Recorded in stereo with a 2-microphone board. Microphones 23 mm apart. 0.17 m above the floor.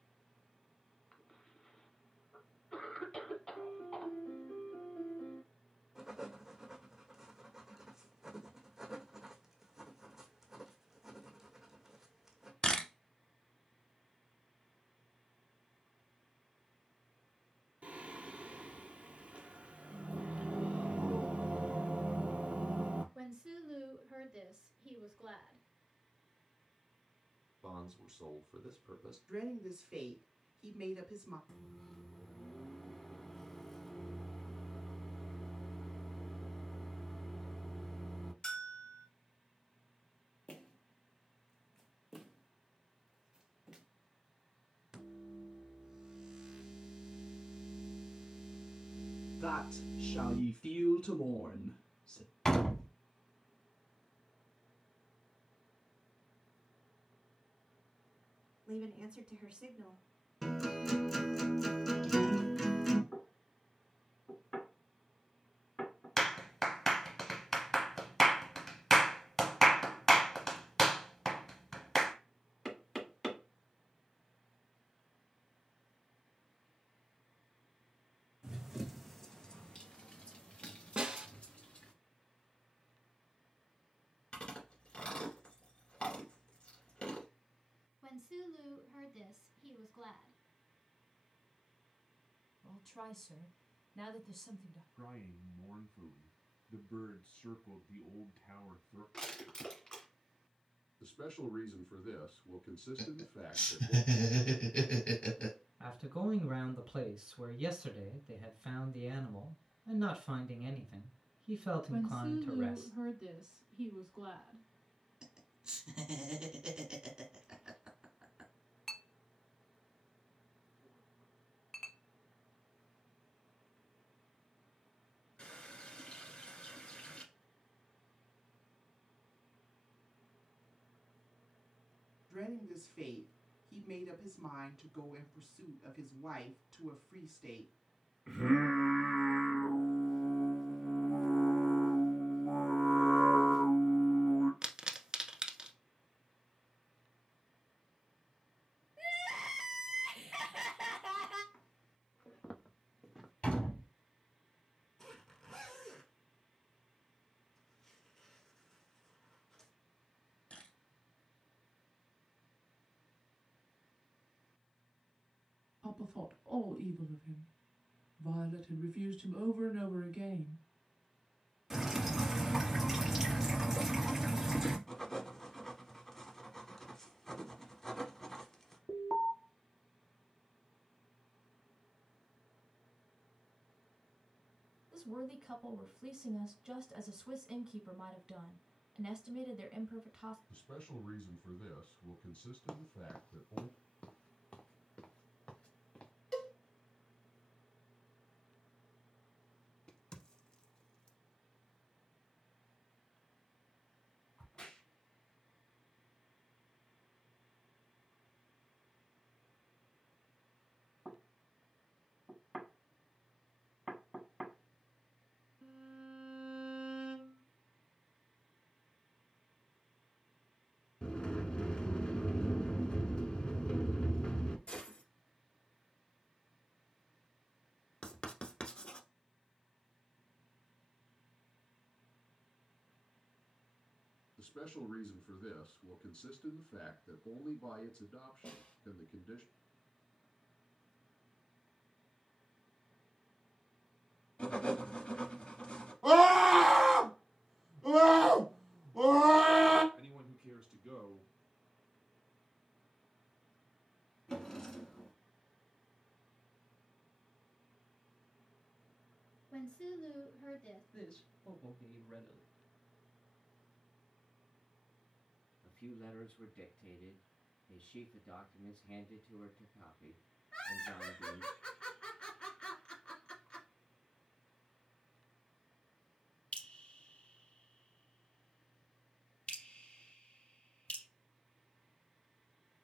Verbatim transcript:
When Sulu heard this, he was glad. Bonds were sold for this purpose. Dreading this fate, he made up his mind. That shall ye feel to mourn, said leave an answer to her signal. When Sulu heard this, he was glad. I'll try, sir, now that there's something to... Crying mournfully, the bird circled the old tower through. The special reason for this will consist in the fact that... After going round the place where yesterday they had found the animal, and not finding anything, he felt inclined to rest. When Sulu heard this, he was glad. Dreading this fate, he made up his mind to go in pursuit of his wife to a free state. Papa thought all evil of him. Violet had refused him over and over again. This worthy couple were fleecing us just as a Swiss innkeeper might have done, and estimated their imperfect hospital. The special reason for this will consist in the fact that old The special reason for this will consist in the fact that only by its adoption can the condition... Anyone who cares to go... When Sulu heard this... This obeyed readily. A few letters were dictated, a sheaf of documents handed to her to copy, and John Dean.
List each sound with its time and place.
1.1 s a cough: 20° left (ahead or behind), 1.2 m
3.5 s a piano: 60° left (ahead or behind), 1.4 m
6.0 s writing: 15° right (ahead or behind), 1.3 m
12.6 s a camera shutter: 35° left (ahead or behind), 0.8 m
17.8 s singing: 80° right, 0.7 m
23.1 s a woman speaking: 30° right (ahead or behind), 1.8 m
27.6 s a man speaking: 25° right (ahead or behind), 2 m
29.3 s a woman speaking: 30° right (ahead or behind), 2 m
31.5 s a microwave: 15° left (ahead or behind), 0.8 m
38.4 s a bell: 35° left (ahead or behind), 0.6 m
40.5 s footsteps: 70° left (ahead or behind), 0.9 m; by 43.9 s 25° right (ahead or behind), 1.6 m
44.9 s a microwave: 25° right (ahead or behind), 2 m
49.4 s a woman speaking: 40° left (ahead or behind), 1.3 m
52.5 s a door slam: 25° left (ahead or behind), 0.8 m
58.7 s a woman speaking: 45° right (ahead or behind), 1.5 m
60.4 s a guitar: 5° left (ahead or behind), 1.0 m
63.1 s knocking: 50° left (ahead or behind), 2 m
66.2 s a clap: 15° left (ahead or behind), 1.2 m
72.7 s knocking: 10° left (ahead or behind), 1.5 m
78.4 s running footsteps: 25° right (ahead or behind), 0.7 m; by 81.9 s 85° left, 1.7 m
81.0 s a snare drum: 40° right (ahead or behind), 1.2 m
84.3 s chewing: 55° left (ahead or behind), 1.9 m
88.0 s a woman speaking: 10° right (ahead or behind), 1.5 m
92.6 s a woman speaking: 5° left (ahead or behind), 1.2 m
95.0 s a man speaking: 55° left (ahead or behind), 3 m
99.1 s crushing: 35° left (ahead or behind), 2 m
101.0 s a man speaking: 35° left (ahead or behind), 1.8 m
103.0 s laughter: 55° left (ahead or behind), 3 m
105.8 s a man speaking: 25° right (ahead or behind), 1.1 m
111.9 s a woman speaking: 30° right (ahead or behind), 2.5 m
115.2 s laughter: 30° right (ahead or behind), 2 m
118.9 s a clink: 10° left (ahead or behind), 0.6 m
125.4 s a running tap: 50° left (ahead or behind), 1.7 m
132.3 s a woman speaking: 15° right (ahead or behind), 1.6 m
138.3 s singing: 5° right (ahead or behind), 1.6 m
144.6 s a pop: 35° right (ahead or behind), 0.7 m
149.0 s crying: 20° right (ahead or behind), 0.7 m
151.5 s footsteps: 80° left, 1.3 m; by 153.3 s centre (ahead or behind), 1.2 m
153.4 s a door slam: 75° left (ahead or behind), 2.5 m
155.0 s a zipper: 25° left (ahead or behind), 1.2 m
160.5 s a camera shutter: 65° left (ahead or behind), 1.6 m
165.8 s a woman speaking: 35° right (ahead or behind), 2 m
171.7 s dripping: 10° right (ahead or behind), 1.4 m
174.9 s writing: 20° left (ahead or behind), 1.0 m
178.9 s an alarm: 20° left (ahead or behind), 0.8 m
184.9 s a woman speaking: 30° right (ahead or behind), 1.3 m
190.5 s a man speaking: 65° left (ahead or behind), 2.5 m
192.7 s footsteps: 30° left (ahead or behind), 0.6 m; by 196.1 s 65° left (ahead or behind), 1.7 m
196.3 s a cowbell: 20° left (ahead or behind), 1.4 m
199.9 s a crack: 40° left (ahead or behind), 0.7 m
204.4 s a crack: 40° left (ahead or behind), 1.9 m
211.1 s knocking: 5° right (ahead or behind), 0.7 m
215.6 s a violin: 45° right (ahead or behind), 1.3 m
221.0 s a sliding door: 45° left (ahead or behind), 0.7 m
224.7 s a gunshot: 65° left (ahead or behind), 2 m
228.0 s writing: 55° left (ahead or behind), 0.8 m
234.4 s a man speaking: 50° left (ahead or behind), 2.5 m
238.4 s a snare drum: 55° left (ahead or behind), 2.5 m
244.4 s writing: 60° left (ahead or behind), 2.5 m
246.0 s a scream: 15° right (ahead or behind), 1.2 m
249.9 s a man speaking: 20° right (ahead or behind), 1.2 m
254.3 s a drawer: 25° left (ahead or behind), 1.2 m
259.5 s a woman speaking: 55° left (ahead or behind), 2 m
260.9 s a man speaking: 45° left (ahead or behind), 2.0 m
265.6 s a man speaking: 50° left (ahead or behind), 2 m
270.5 s laughter: 50° left (ahead or behind), 2.0 m
276.5 s dripping: 65° left (ahead or behind), 3 m